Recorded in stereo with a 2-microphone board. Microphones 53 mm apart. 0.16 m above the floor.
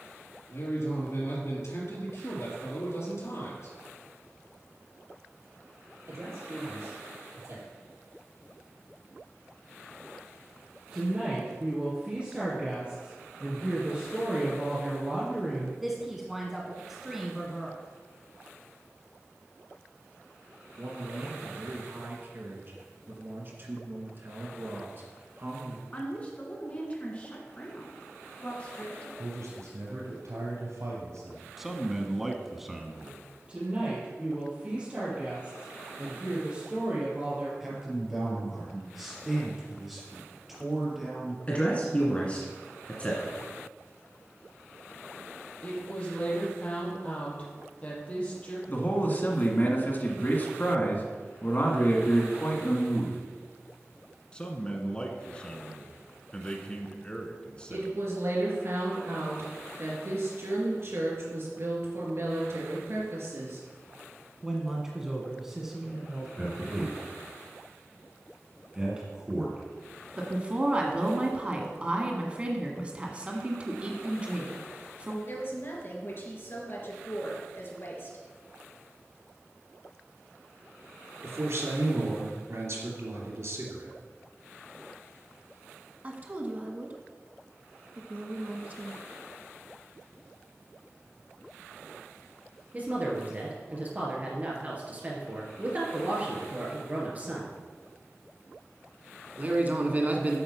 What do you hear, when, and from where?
0.5 s a man speaking: 60° left (ahead or behind), 4 m
6.1 s a woman speaking: 60° right (ahead or behind), 4.5 m
10.9 s a woman speaking: 20° right (ahead or behind), 2 m
15.8 s a woman speaking: 5° right (ahead or behind), 1.2 m
20.8 s a man speaking: 45° right (ahead or behind), 2 m
25.9 s a woman speaking: 25° left (ahead or behind), 1.9 m
29.2 s a man speaking: 70° right (ahead or behind), 3.5 m
31.6 s a man speaking: 5° right (ahead or behind), 1.0 m
33.5 s a woman speaking: 20° right (ahead or behind), 3.5 m
37.6 s a man speaking: 5° right (ahead or behind), 4.5 m
41.5 s a woman speaking: 25° left (ahead or behind), 1.8 m
45.6 s a woman speaking: 25° left (ahead or behind), 4 m
48.7 s a man speaking: 40° left (ahead or behind), 1.7 m
54.3 s a man speaking: 20° left (ahead or behind), 1.6 m
57.7 s a woman speaking: 55° right (ahead or behind), 3.5 m
64.4 s a man speaking: 10° right (ahead or behind), 1.4 m
66.4 s a man speaking: 10° right (ahead or behind), 2.0 m
70.2 s a woman speaking: 25° right (ahead or behind), 1.5 m
75.3 s a woman speaking: 50° left (ahead or behind), 3 m
81.2 s a man speaking: 65° right (ahead or behind), 2.5 m
86.0 s a woman speaking: 35° right (ahead or behind), 1.2 m
92.7 s a woman speaking: 30° right (ahead or behind), 2.5 m
99.4 s a man speaking: 35° right (ahead or behind), 1.5 m